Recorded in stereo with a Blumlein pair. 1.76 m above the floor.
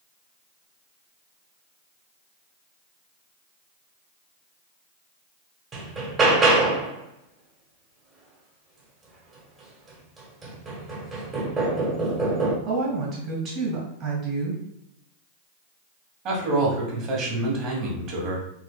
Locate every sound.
5.7 s hammering: 20° right, 1.3 m
12.7 s a woman speaking: 40° right, 2 m
16.2 s a man speaking: 35° right, 1.9 m